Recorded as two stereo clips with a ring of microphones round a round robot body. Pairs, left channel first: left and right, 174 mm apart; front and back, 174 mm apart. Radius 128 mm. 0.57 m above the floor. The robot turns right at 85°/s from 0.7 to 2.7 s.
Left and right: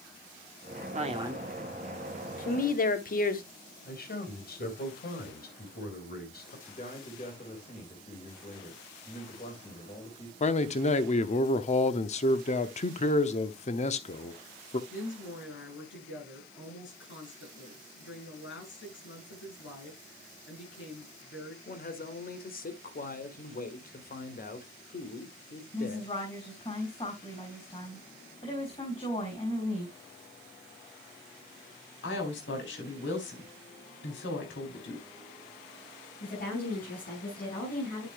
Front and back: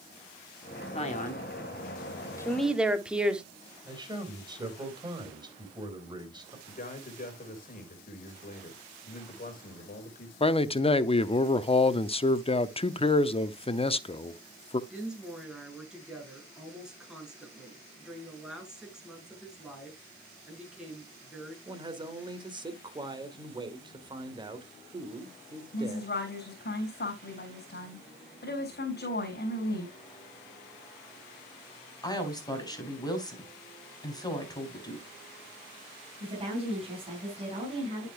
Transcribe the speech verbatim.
Scion. To me, there appears... I shouted several times before the race. The guide the death of the saint a few years later. Amid the blessings of all the people. Finally, tonight we have overhauled and served out two pairs of Finesco. For Dinsmore and I were together almost constantly during the last six months of his life and became very... One has only to sit quiet and wait to find out who is dead. Missus Rogers was crying softly by this time, but it was from joy and relief. I always thought it should be Wilson, and so I told the Duke. As a bounding interest, I visited all the inhabitants.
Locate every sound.
0.9 s a man speaking: 50° right, 1.7 m; by 3.4 s 95° left, 1.7 m
3.9 s a man speaking: 115° left, 3.5 m
6.7 s a man speaking: 35° left, 3 m
10.4 s a man speaking: 50° left, 0.8 m
14.9 s a woman speaking: 95° left, 7 m
21.6 s a man speaking: 120° left, 2.5 m
25.7 s a woman speaking: 20° left, 4.5 m
32.0 s a woman speaking: 65° left, 4.5 m
36.2 s a woman speaking: 120° left, 6 m